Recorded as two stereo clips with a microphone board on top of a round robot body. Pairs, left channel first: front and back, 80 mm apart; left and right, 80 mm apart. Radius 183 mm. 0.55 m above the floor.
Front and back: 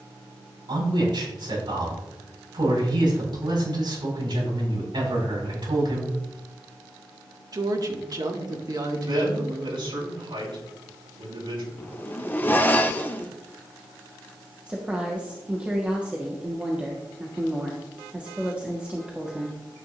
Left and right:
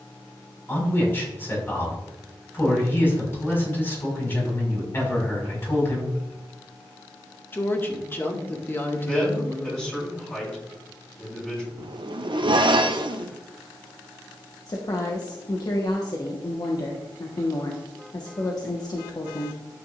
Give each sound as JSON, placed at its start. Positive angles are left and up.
{"t": 0.7, "sound": "a man speaking", "azimuth_deg": 155, "distance_m": 6.0}
{"t": 7.5, "sound": "a woman speaking", "azimuth_deg": 150, "distance_m": 2.0}
{"t": 9.0, "sound": "a man speaking", "azimuth_deg": 170, "distance_m": 5.0}
{"t": 11.8, "sound": "a zipper", "azimuth_deg": -70, "distance_m": 0.8}
{"t": 14.7, "sound": "a woman speaking", "azimuth_deg": 110, "distance_m": 1.6}